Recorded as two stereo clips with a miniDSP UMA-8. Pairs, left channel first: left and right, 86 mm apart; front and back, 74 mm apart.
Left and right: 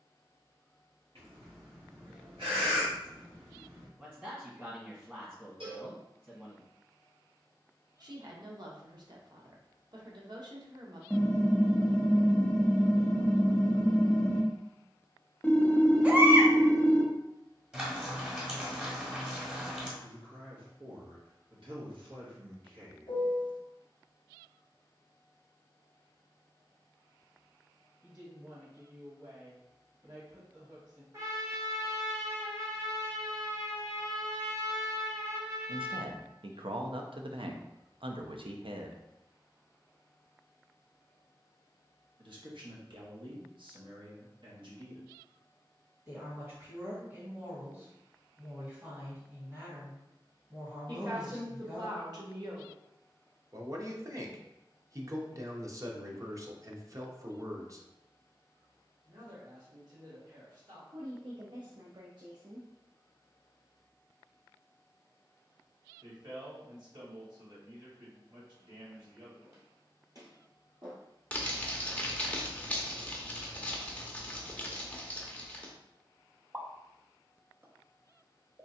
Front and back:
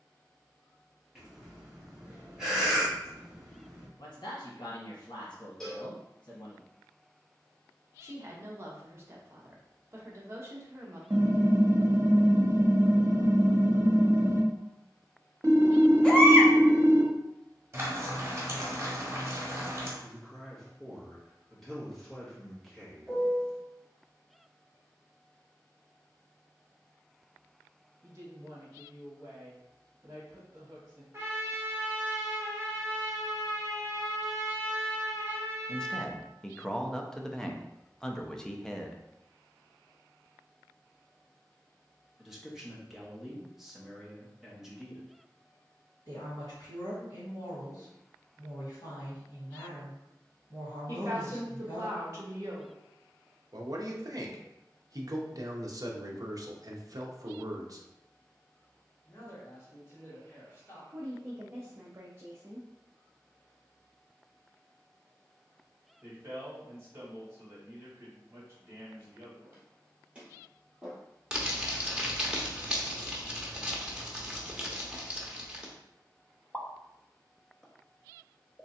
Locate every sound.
1.1 s breathing: 95° right, 1.7 m
4.0 s a man speaking: 15° right, 1.3 m
5.6 s a cowbell: 80° right, 1.0 m
8.0 s a woman speaking: 125° right, 1.0 m
11.1 s typing on a keyboard: 160° left, 0.8 m
16.0 s a baby crying: 50° right, 0.7 m
17.7 s frying: 165° right, 1.2 m
20.0 s a man speaking: 85° right, 1.6 m
23.1 s a piano: 80° left, 0.6 m
28.0 s a woman speaking: 135° right, 2.0 m
31.1 s a trumpet: 130° right, 0.9 m
35.7 s a man speaking: 85° right, 0.5 m
42.2 s a man speaking: 95° right, 1.1 m
46.1 s a woman speaking: 30° right, 2 m
50.9 s a woman speaking: 130° right, 1.4 m
53.5 s a man speaking: 140° right, 0.7 m
59.0 s a man speaking: 55° right, 1.8 m
60.9 s a woman speaking: 125° right, 0.6 m
66.0 s a man speaking: 125° right, 2.0 m
69.4 s footsteps: 135° right, 1.7 m; by 71.0 s 95° right, 2 m
71.3 s crumpling: 125° left, 0.7 m
76.5 s a pop: 70° right, 0.7 m